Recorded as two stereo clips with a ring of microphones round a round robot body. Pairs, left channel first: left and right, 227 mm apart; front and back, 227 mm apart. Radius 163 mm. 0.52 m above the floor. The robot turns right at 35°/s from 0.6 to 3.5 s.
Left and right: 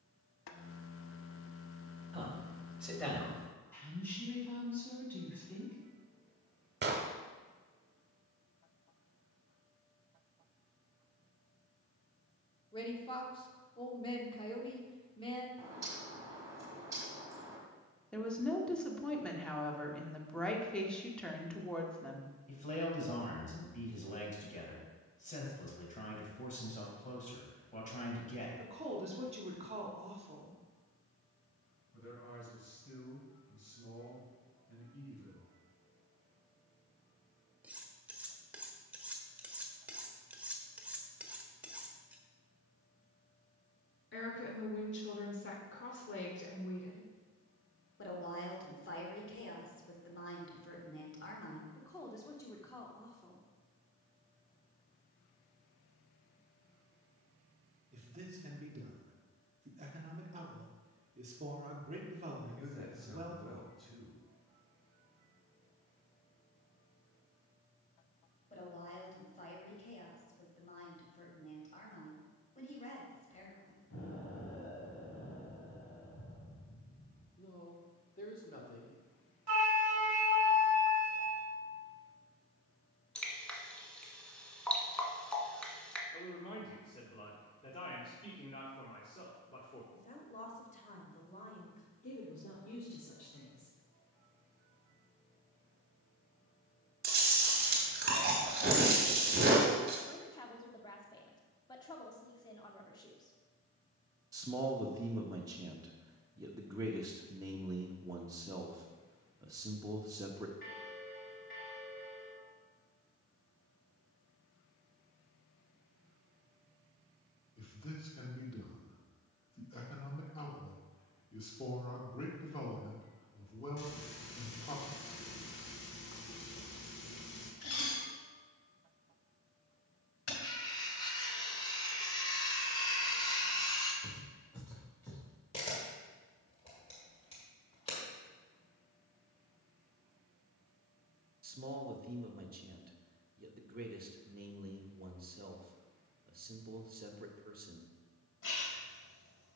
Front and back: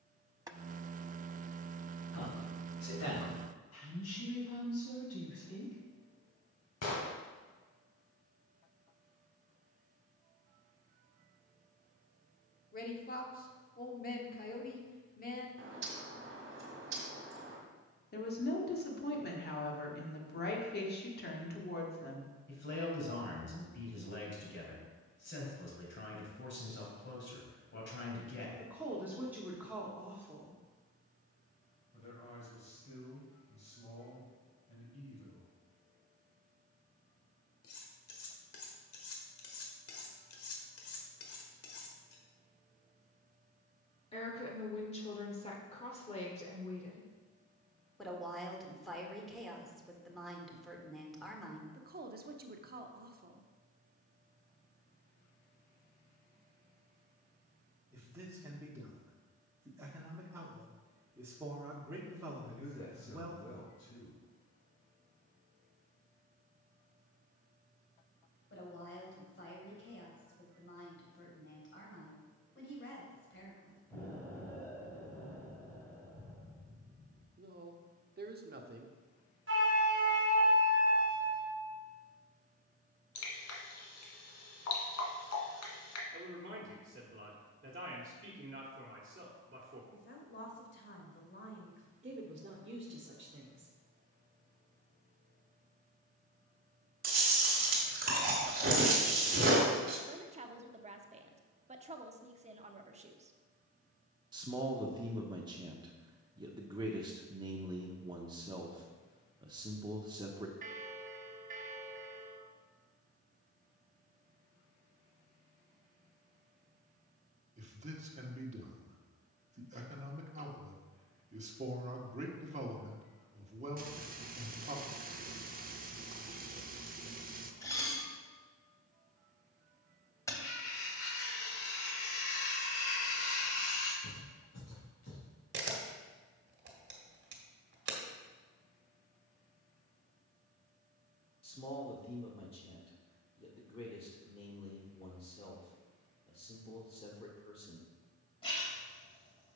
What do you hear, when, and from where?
0.5 s boiling: 105° left, 0.8 m
2.1 s a man speaking: 30° right, 3.5 m; by 3.4 s 15° left, 3.5 m
3.7 s a woman speaking: 10° left, 4 m
6.8 s an explosion: 45° right, 1.1 m
12.7 s a woman speaking: 30° left, 1.5 m
15.6 s a bird: 165° right, 1.6 m
18.1 s a woman speaking: 5° left, 1.4 m
22.5 s a man speaking: 35° left, 3.5 m
28.6 s a woman speaking: 105° right, 1.3 m
31.9 s a man speaking: 60° left, 3 m
37.6 s cutlery clinking: 5° right, 1.4 m
44.1 s a woman speaking: 60° left, 1.5 m
48.0 s a woman speaking: 90° left, 1.9 m
51.7 s a woman speaking: 160° left, 0.8 m
57.9 s a man speaking: 110° right, 1.1 m
62.5 s a man speaking: straight ahead, 3 m
68.5 s a woman speaking: 30° left, 3.5 m
73.9 s an explosion: 80° left, 3.5 m
77.4 s a man speaking: 140° left, 1.1 m
79.5 s a flute: 120° right, 0.7 m
83.2 s dripping: 5° left, 1.6 m
86.1 s a man speaking: 140° left, 1.6 m
89.9 s a woman speaking: 35° left, 2 m
92.0 s a woman speaking: 130° left, 1.6 m
97.0 s chewing: 135° right, 1.4 m
100.1 s a woman speaking: 150° left, 0.8 m
104.3 s a man speaking: 140° right, 0.7 m
110.6 s a bell: 135° left, 1.0 m
117.6 s a man speaking: 145° left, 1.2 m
123.8 s frying: 130° left, 0.9 m
127.6 s dishes clattering: 75° left, 2.0 m
130.4 s cutlery clinking: 20° left, 1.8 m
134.0 s footsteps: 5° left, 3.5 m; by 135.4 s 10° left, 4 m
135.5 s a camera shutter: 155° left, 1.4 m
141.4 s a man speaking: 60° right, 1.2 m
148.4 s a splash: 65° left, 3 m